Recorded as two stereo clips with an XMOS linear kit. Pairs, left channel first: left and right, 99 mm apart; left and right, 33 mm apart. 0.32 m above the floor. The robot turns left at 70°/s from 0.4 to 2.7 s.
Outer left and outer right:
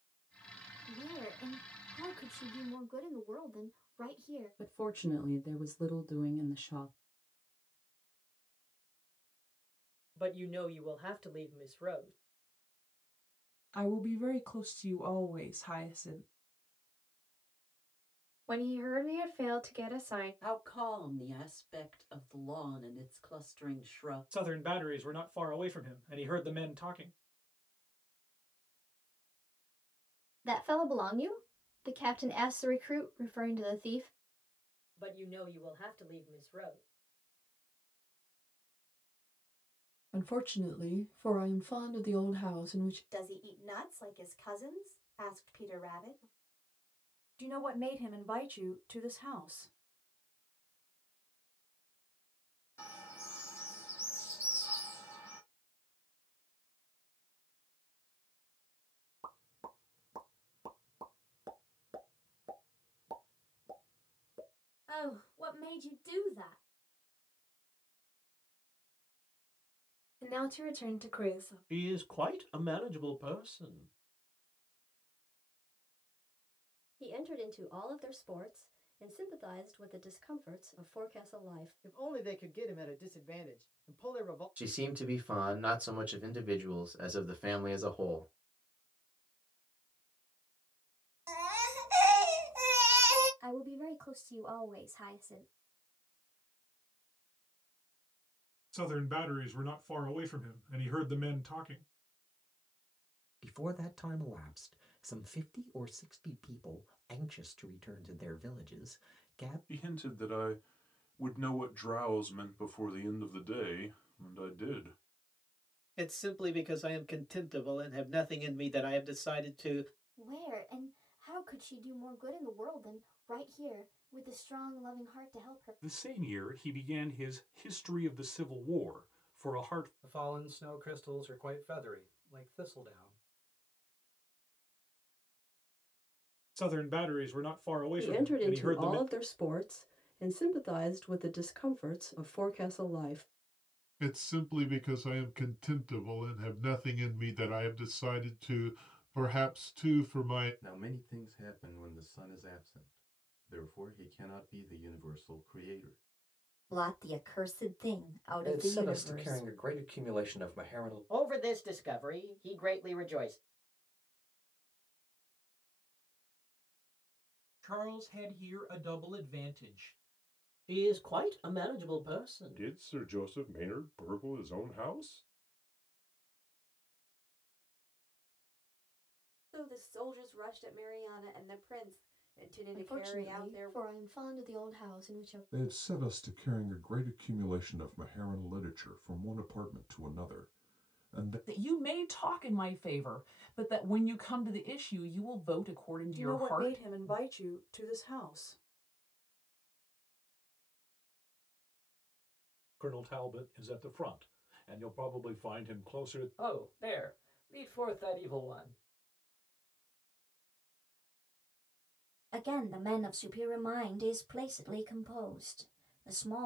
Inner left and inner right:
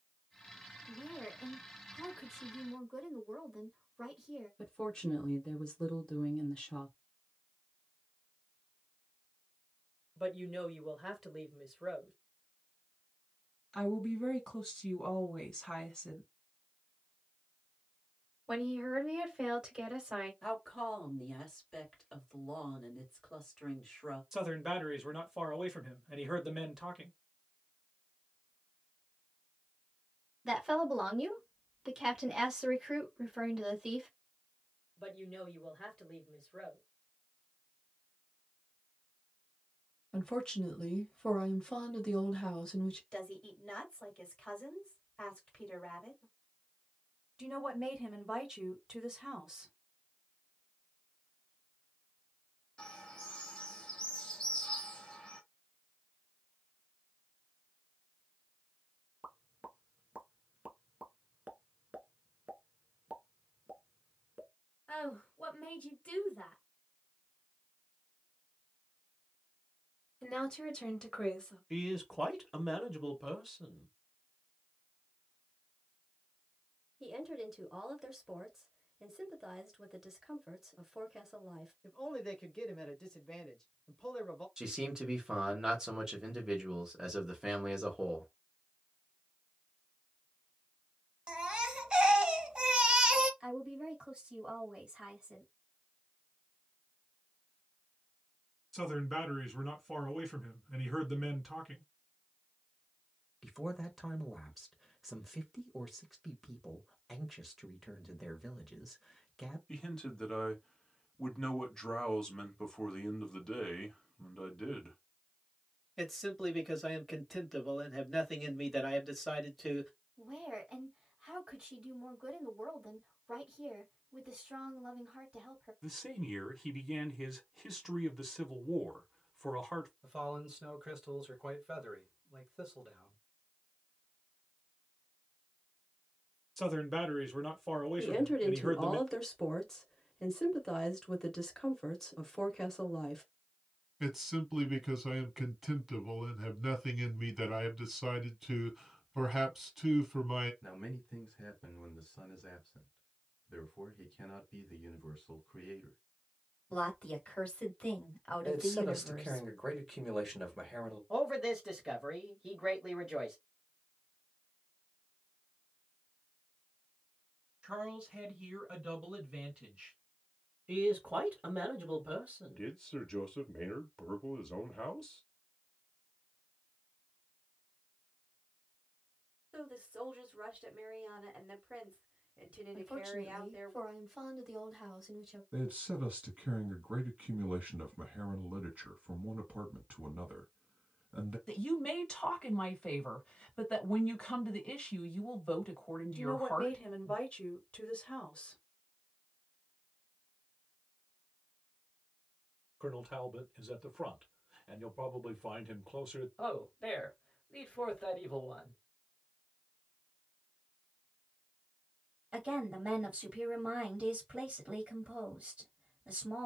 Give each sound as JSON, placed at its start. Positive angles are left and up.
{"t": 0.9, "sound": "a woman speaking", "side_deg": 25, "distance_m": 1.1}
{"t": 4.6, "sound": "a woman speaking", "side_deg": 15, "distance_m": 0.9}
{"t": 10.2, "sound": "a woman speaking", "side_deg": -5, "distance_m": 1.0}
{"t": 13.7, "sound": "a woman speaking", "side_deg": 10, "distance_m": 1.4}
{"t": 18.5, "sound": "a woman speaking", "side_deg": -25, "distance_m": 1.5}
{"t": 20.4, "sound": "a woman speaking", "side_deg": 10, "distance_m": 1.6}
{"t": 24.3, "sound": "a man speaking", "side_deg": -10, "distance_m": 1.1}
{"t": 30.4, "sound": "a woman speaking", "side_deg": -15, "distance_m": 1.1}
{"t": 35.0, "sound": "a woman speaking", "side_deg": 20, "distance_m": 1.4}
{"t": 40.1, "sound": "a woman speaking", "side_deg": 20, "distance_m": 1.1}
{"t": 43.1, "sound": "a woman speaking", "side_deg": 30, "distance_m": 1.5}
{"t": 47.4, "sound": "a woman speaking", "side_deg": -15, "distance_m": 1.2}
{"t": 52.8, "sound": "a bird", "side_deg": 25, "distance_m": 1.2}
{"t": 59.2, "sound": "a pop", "side_deg": -45, "distance_m": 0.5}
{"t": 64.9, "sound": "a woman speaking", "side_deg": 30, "distance_m": 1.2}
{"t": 70.2, "sound": "a woman speaking", "side_deg": 20, "distance_m": 1.3}
{"t": 71.7, "sound": "a man speaking", "side_deg": -10, "distance_m": 0.9}
{"t": 77.0, "sound": "a woman speaking", "side_deg": -10, "distance_m": 0.8}
{"t": 81.8, "sound": "a man speaking", "side_deg": 15, "distance_m": 1.0}
{"t": 84.6, "sound": "a man speaking", "side_deg": -15, "distance_m": 1.1}
{"t": 91.3, "sound": "a baby crying", "side_deg": -25, "distance_m": 0.7}
{"t": 93.4, "sound": "a woman speaking", "side_deg": -25, "distance_m": 1.7}
{"t": 98.7, "sound": "a man speaking", "side_deg": 5, "distance_m": 2.0}
{"t": 103.4, "sound": "a man speaking", "side_deg": 0, "distance_m": 0.8}
{"t": 109.7, "sound": "a man speaking", "side_deg": 15, "distance_m": 1.1}
{"t": 116.0, "sound": "a man speaking", "side_deg": 5, "distance_m": 1.1}
{"t": 120.2, "sound": "a woman speaking", "side_deg": -35, "distance_m": 1.6}
{"t": 125.8, "sound": "a man speaking", "side_deg": -5, "distance_m": 0.9}
{"t": 130.0, "sound": "a man speaking", "side_deg": -15, "distance_m": 1.2}
{"t": 136.6, "sound": "a man speaking", "side_deg": 5, "distance_m": 1.0}
{"t": 138.0, "sound": "a woman speaking", "side_deg": 10, "distance_m": 0.8}
{"t": 144.0, "sound": "a man speaking", "side_deg": -10, "distance_m": 1.3}
{"t": 150.6, "sound": "a man speaking", "side_deg": 25, "distance_m": 1.7}
{"t": 156.7, "sound": "a woman speaking", "side_deg": 35, "distance_m": 1.2}
{"t": 158.4, "sound": "a man speaking", "side_deg": -10, "distance_m": 1.4}
{"t": 161.1, "sound": "a man speaking", "side_deg": -10, "distance_m": 1.1}
{"t": 167.6, "sound": "a man speaking", "side_deg": -35, "distance_m": 1.8}
{"t": 170.7, "sound": "a man speaking", "side_deg": -45, "distance_m": 1.3}
{"t": 172.6, "sound": "a man speaking", "side_deg": 5, "distance_m": 0.9}
{"t": 179.5, "sound": "a woman speaking", "side_deg": -45, "distance_m": 1.5}
{"t": 182.7, "sound": "a woman speaking", "side_deg": -5, "distance_m": 1.6}
{"t": 185.5, "sound": "a man speaking", "side_deg": -50, "distance_m": 2.0}
{"t": 191.5, "sound": "a woman speaking", "side_deg": 30, "distance_m": 1.2}
{"t": 196.2, "sound": "a woman speaking", "side_deg": 35, "distance_m": 1.0}
{"t": 202.8, "sound": "a man speaking", "side_deg": -5, "distance_m": 1.2}
{"t": 206.4, "sound": "a man speaking", "side_deg": 30, "distance_m": 1.7}
{"t": 212.3, "sound": "a woman speaking", "side_deg": -35, "distance_m": 1.8}